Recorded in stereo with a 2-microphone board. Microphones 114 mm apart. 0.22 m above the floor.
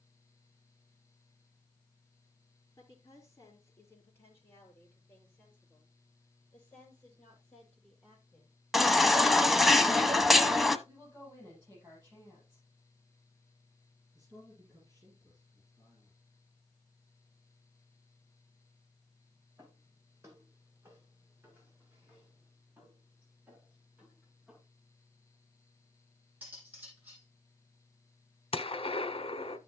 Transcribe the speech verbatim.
But because sense is in potentiality to things sensible, the sense is not said to be active. We will go in and take our chance. The storm will become shapeless and silent.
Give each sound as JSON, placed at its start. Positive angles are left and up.
{"t": 2.8, "sound": "a woman speaking", "side_deg": 30, "distance_m": 4.5}
{"t": 8.7, "sound": "a baby crying", "side_deg": 0, "distance_m": 0.7}
{"t": 10.9, "sound": "a woman speaking", "side_deg": -25, "distance_m": 8.0}
{"t": 14.1, "sound": "a man speaking", "side_deg": -35, "distance_m": 5.5}
{"t": 19.6, "sound": "footsteps", "side_deg": -30, "distance_m": 6.0}
{"t": 26.4, "sound": "cutlery clinking", "side_deg": -15, "distance_m": 5.0}
{"t": 28.5, "sound": "a gunshot", "side_deg": 60, "distance_m": 0.9}